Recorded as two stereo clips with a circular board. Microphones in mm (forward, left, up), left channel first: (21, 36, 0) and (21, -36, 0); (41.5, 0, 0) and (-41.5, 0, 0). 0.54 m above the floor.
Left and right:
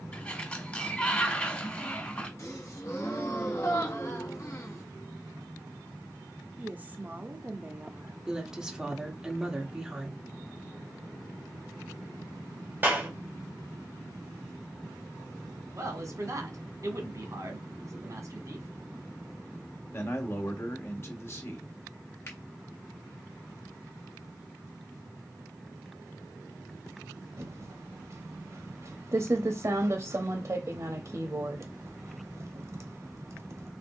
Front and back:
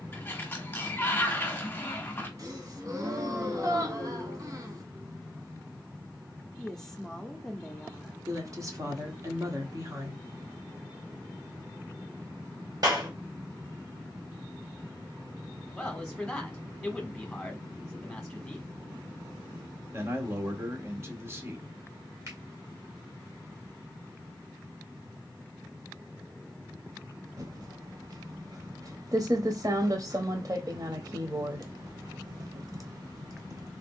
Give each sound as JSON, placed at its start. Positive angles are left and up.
{"t": 0.1, "sound": "a sliding door", "azimuth_deg": 40, "distance_m": 1.3}
{"t": 2.4, "sound": "a gasp", "azimuth_deg": 135, "distance_m": 1.2}
{"t": 6.6, "sound": "a woman speaking", "azimuth_deg": -75, "distance_m": 0.7}
{"t": 8.3, "sound": "a woman speaking", "azimuth_deg": -170, "distance_m": 1.2}
{"t": 12.8, "sound": "a clap", "azimuth_deg": -150, "distance_m": 1.7}
{"t": 15.7, "sound": "a man speaking", "azimuth_deg": -85, "distance_m": 1.6}
{"t": 19.9, "sound": "a man speaking", "azimuth_deg": 130, "distance_m": 1.3}
{"t": 22.3, "sound": "a finger snap", "azimuth_deg": 135, "distance_m": 1.8}
{"t": 27.4, "sound": "typing on a keyboard", "azimuth_deg": -135, "distance_m": 0.9}